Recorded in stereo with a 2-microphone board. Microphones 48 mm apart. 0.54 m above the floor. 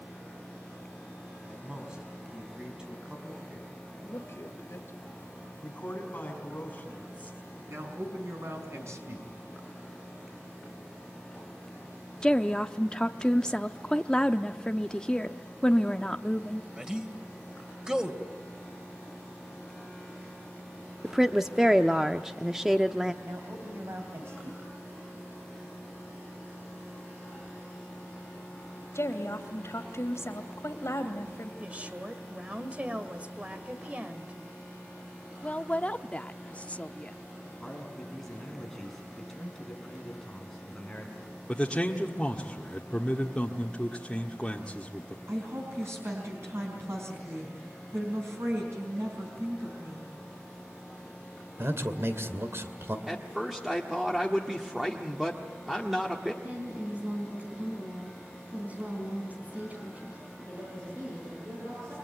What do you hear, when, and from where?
1.5 s a man speaking: 15° right (ahead or behind), 5 m
4.0 s a woman speaking: 70° left (ahead or behind), 2 m
5.6 s a man speaking: 35° left (ahead or behind), 5.5 m
7.7 s a man speaking: 75° right (ahead or behind), 5.5 m
12.2 s a woman speaking: 15° left (ahead or behind), 0.6 m
16.8 s a man speaking: 15° right (ahead or behind), 2.5 m
21.0 s a woman speaking: 10° right (ahead or behind), 0.6 m
23.2 s a man speaking: 75° right (ahead or behind), 3 m
28.9 s a woman speaking: 70° left (ahead or behind), 3 m
31.6 s a woman speaking: 30° right (ahead or behind), 2 m
35.4 s a woman speaking: 30° left (ahead or behind), 0.7 m
37.6 s a man speaking: 10° left (ahead or behind), 5.5 m
41.5 s a man speaking: 20° left (ahead or behind), 1.5 m
45.3 s a woman speaking: 65° right (ahead or behind), 4 m
51.6 s a man speaking: 60° right (ahead or behind), 2 m
53.1 s a man speaking: 5° right (ahead or behind), 1.6 m
56.4 s a woman speaking: 30° right (ahead or behind), 4 m
60.4 s a woman speaking: 80° right, 9 m